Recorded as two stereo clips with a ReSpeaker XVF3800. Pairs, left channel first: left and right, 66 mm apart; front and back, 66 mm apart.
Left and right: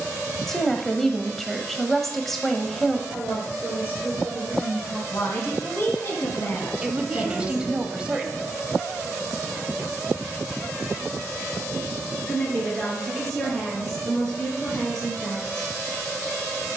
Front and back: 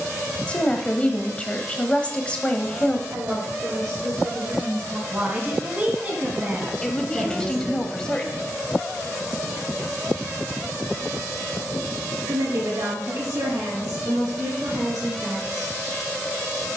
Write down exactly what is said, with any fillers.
Soon after leaving the church, a rustic swain hailed. Why didn't we think of that? It would be interesting to know for certain. Permit me, madame, to kiss your hands, the most beautiful hands in France.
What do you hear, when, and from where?
0.5 s a woman speaking: 15° left, 0.9 m
3.1 s a woman speaking: 155° right, 3.5 m
5.1 s a woman speaking: 125° left, 2.5 m
6.8 s a woman speaking: 50° right, 1.1 m
12.3 s a woman speaking: 170° left, 4.5 m